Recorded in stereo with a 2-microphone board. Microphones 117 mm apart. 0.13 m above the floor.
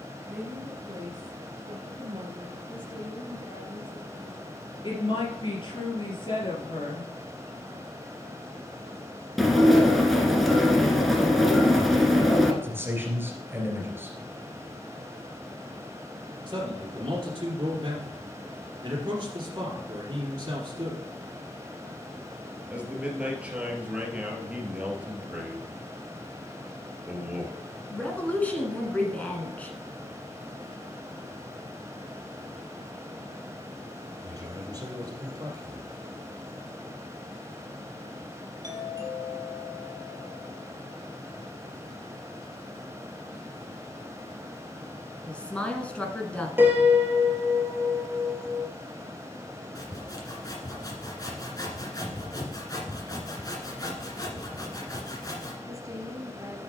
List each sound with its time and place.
0.3 s a woman speaking: 15° right (ahead or behind), 1.3 m; by 2.6 s 60° right (ahead or behind), 2 m
2.7 s a woman speaking: 50° left (ahead or behind), 3 m
4.8 s a woman speaking: 45° left (ahead or behind), 3 m
9.4 s dishes clattering: centre (ahead or behind), 1.2 m
12.6 s a man speaking: 20° right (ahead or behind), 3 m
16.5 s a man speaking: 35° right (ahead or behind), 3 m
22.7 s a man speaking: 10° right (ahead or behind), 2 m
27.9 s a woman speaking: 15° left (ahead or behind), 1.4 m
34.2 s a man speaking: 30° right (ahead or behind), 3 m
38.6 s a doorbell: 35° right (ahead or behind), 3.5 m
45.3 s a woman speaking: 10° left (ahead or behind), 1.2 m
46.6 s a piano: 20° right (ahead or behind), 2 m
49.8 s sawing: 35° left (ahead or behind), 1.9 m
55.6 s a woman speaking: 30° right (ahead or behind), 2.5 m